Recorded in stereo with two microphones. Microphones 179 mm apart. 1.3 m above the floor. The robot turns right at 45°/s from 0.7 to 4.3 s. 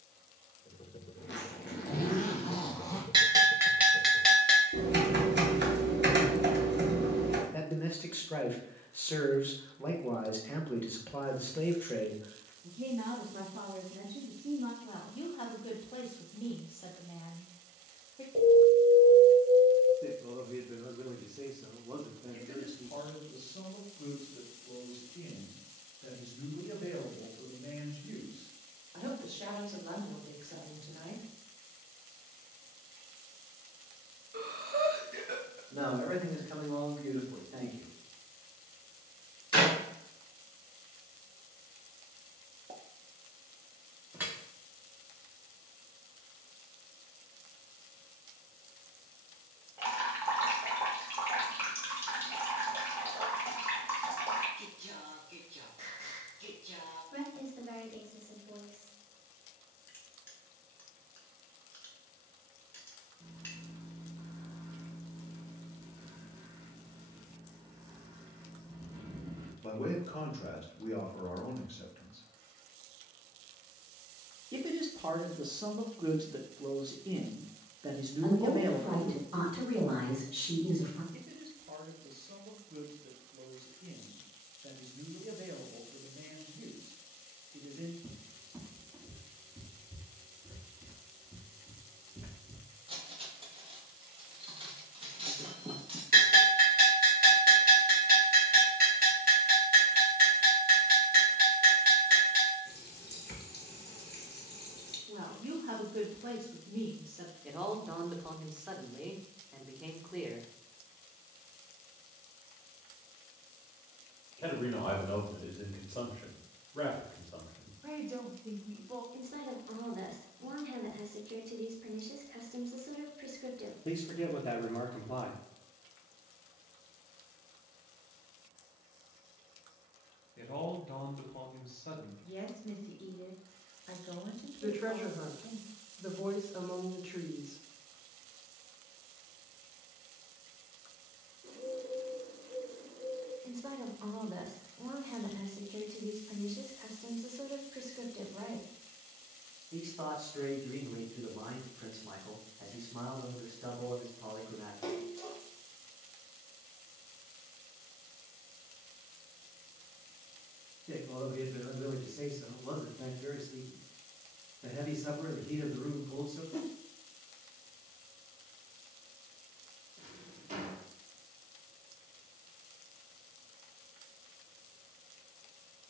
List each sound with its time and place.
1.2 s a zipper: 85° left, 0.7 m; by 3.0 s 170° left, 0.7 m
3.1 s a bell: 45° right, 0.7 m; by 4.6 s 10° left, 0.7 m
4.7 s typing on a keyboard: 80° right, 0.7 m
7.5 s a man speaking: 10° left (ahead or behind), 0.7 m
12.6 s a woman speaking: 65° right (ahead or behind), 0.6 m
14.8 s a woman speaking: 30° left (ahead or behind), 0.8 m
18.4 s an alarm: 35° right (ahead or behind), 1.6 m
20.0 s a man speaking: 20° right (ahead or behind), 0.5 m
22.3 s a man speaking: 75° left (ahead or behind), 1.1 m
28.9 s a woman speaking: 40° right (ahead or behind), 1.4 m
34.3 s breathing: 60° right (ahead or behind), 0.6 m
35.7 s a man speaking: 40° right (ahead or behind), 1.6 m
39.5 s a clap: 25° left (ahead or behind), 1.9 m
42.7 s a pop: 50° right (ahead or behind), 0.5 m
44.1 s dripping: 10° right (ahead or behind), 0.7 m
49.8 s dripping: 10° right (ahead or behind), 1.0 m
54.6 s singing: 35° right (ahead or behind), 1.1 m
57.1 s a woman speaking: 70° right (ahead or behind), 1.5 m
59.9 s crushing: 10° left (ahead or behind), 0.9 m
63.2 s a microwave: 20° right (ahead or behind), 0.7 m
69.6 s a man speaking: 35° left (ahead or behind), 1.0 m
74.5 s a man speaking: 25° right (ahead or behind), 0.5 m
78.2 s a woman speaking: 30° right (ahead or behind), 1.7 m
81.1 s a man speaking: 60° right (ahead or behind), 0.8 m
88.0 s a cupboard door: 10° right (ahead or behind), 0.6 m
92.9 s cutlery clinking: 30° right (ahead or behind), 0.7 m
96.1 s a bell: 60° right (ahead or behind), 1.5 m
102.7 s a running tap: 70° left (ahead or behind), 0.8 m
105.1 s a woman speaking: 60° right (ahead or behind), 0.7 m
107.4 s a man speaking: 5° right (ahead or behind), 0.7 m
114.4 s a man speaking: 30° left (ahead or behind), 1.4 m
117.8 s a woman speaking: 15° right (ahead or behind), 0.9 m
119.1 s a woman speaking: 65° right (ahead or behind), 0.8 m
123.8 s a man speaking: 25° left (ahead or behind), 0.6 m
130.4 s a man speaking: 60° left (ahead or behind), 0.8 m
132.2 s a woman speaking: 85° left, 0.9 m
134.6 s a woman speaking: centre (ahead or behind), 0.9 m
141.4 s a bird: 70° right (ahead or behind), 1.0 m
143.4 s a woman speaking: 20° right (ahead or behind), 0.7 m
149.7 s a man speaking: 20° right (ahead or behind), 1.5 m
154.8 s a splash: 20° left (ahead or behind), 0.9 m
160.9 s a man speaking: 10° left (ahead or behind), 1.3 m
166.5 s a whoosh: 15° left (ahead or behind), 0.5 m
170.0 s a drawer: 45° right (ahead or behind), 1.0 m